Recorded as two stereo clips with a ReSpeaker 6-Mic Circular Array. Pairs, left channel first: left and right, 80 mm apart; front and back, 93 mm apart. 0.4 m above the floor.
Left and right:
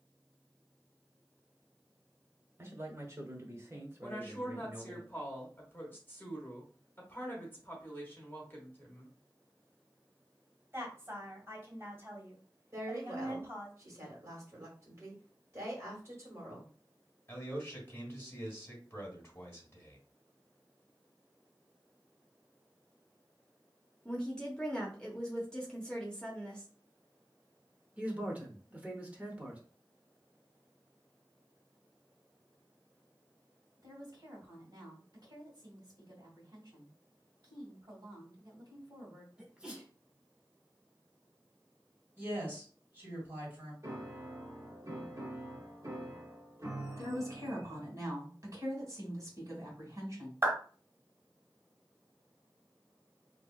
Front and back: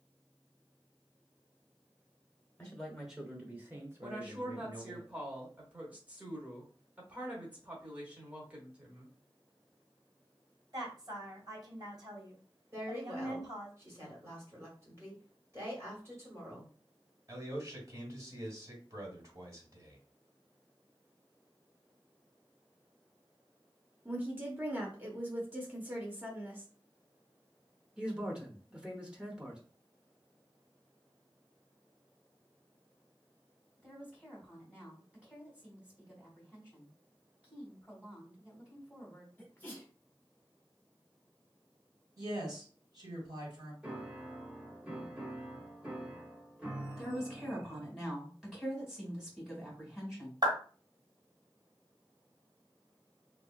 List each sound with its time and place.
2.6 s a man speaking: 70° right, 0.9 m; by 5.0 s 150° right, 1.4 m
4.0 s a woman speaking: 125° left, 1.2 m
10.7 s a woman speaking: 145° right, 2 m
12.7 s a woman speaking: 130° right, 1.9 m
17.3 s a man speaking: 145° left, 1.7 m
24.1 s a woman speaking: 150° left, 0.8 m
28.0 s a man speaking: 120° right, 0.8 m
33.8 s a woman speaking: 105° right, 1.7 m
39.4 s a sneeze: 30° right, 1.1 m
42.2 s a woman speaking: 150° right, 2.5 m
43.8 s a piano: 110° right, 1.1 m
46.9 s a woman speaking: 100° right, 1.8 m
50.4 s a clap: 150° right, 2 m